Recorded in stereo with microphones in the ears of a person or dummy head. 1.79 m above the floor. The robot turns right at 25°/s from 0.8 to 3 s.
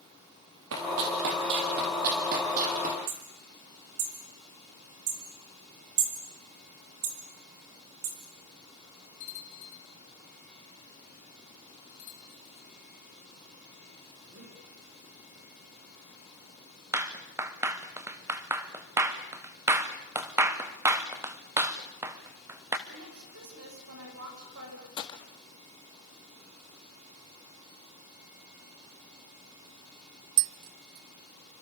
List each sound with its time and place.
0.7 s running footsteps: 55° right (ahead or behind), 3 m; by 3.0 s 40° right (ahead or behind), 5 m
3.1 s hammering: 50° right (ahead or behind), 3 m
9.2 s a bell: 70° left (ahead or behind), 4 m
14.2 s breathing: 60° right (ahead or behind), 8.5 m
16.9 s a clap: 10° right (ahead or behind), 1.2 m
22.9 s a woman speaking: 85° right, 8 m
25.0 s a gunshot: 25° left (ahead or behind), 1.6 m
30.4 s tapping: 55° right (ahead or behind), 0.5 m